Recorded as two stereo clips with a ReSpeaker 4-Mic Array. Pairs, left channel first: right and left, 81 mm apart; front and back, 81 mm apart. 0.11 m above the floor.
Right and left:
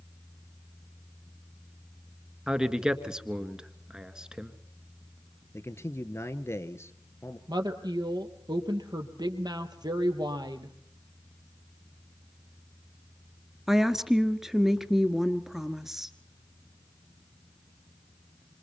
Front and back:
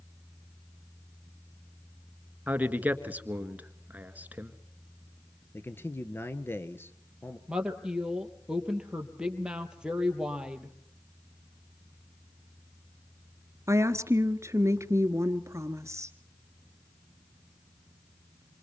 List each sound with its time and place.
2.5 s a man speaking: 155° left, 1.6 m
5.5 s a man speaking: 45° right, 1.8 m
7.5 s a woman speaking: 100° left, 3 m
13.7 s a woman speaking: 175° left, 1.5 m